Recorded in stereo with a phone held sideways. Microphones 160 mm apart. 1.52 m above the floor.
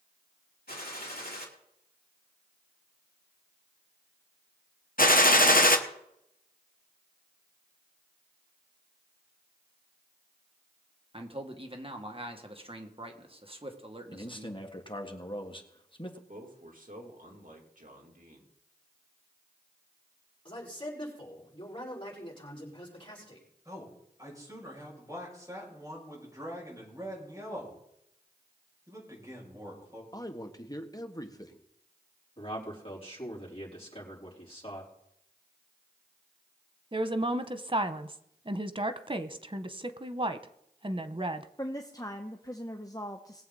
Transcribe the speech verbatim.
I'm told that even now my eyes have a strange brightness, a swift An alertness. instant after Tarzan arose, Smith. Both were so unlike John Dean. As I've said before, you're rather lacking at times in perspicacity. Oh, I'd sooner have the black satin one with the dragon in red and yellow. He looked again more closely. I want to hear everything. Robber felt sure that he had discovered what he sought. There was a moment of silence, and his dark face turned a sickly white, and then red. From this time, the prisoner resolved to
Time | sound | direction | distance
0.7 | a gunshot | 70° left (ahead or behind) | 2.5 m
5.0 | a gunshot | 60° left (ahead or behind) | 1.1 m
11.1 | a man speaking | 35° right (ahead or behind) | 1.7 m
14.1 | a man speaking | 30° left (ahead or behind) | 1.7 m
16.3 | a man speaking | 60° right (ahead or behind) | 3 m
20.4 | a man speaking | 30° left (ahead or behind) | 5 m
23.6 | a man speaking | 20° right (ahead or behind) | 6.5 m
30.1 | a man speaking | 25° left (ahead or behind) | 1.3 m
32.4 | a man speaking | 35° left (ahead or behind) | 4 m
36.9 | a woman speaking | 35° right (ahead or behind) | 0.7 m
41.6 | a woman speaking | 20° left (ahead or behind) | 0.8 m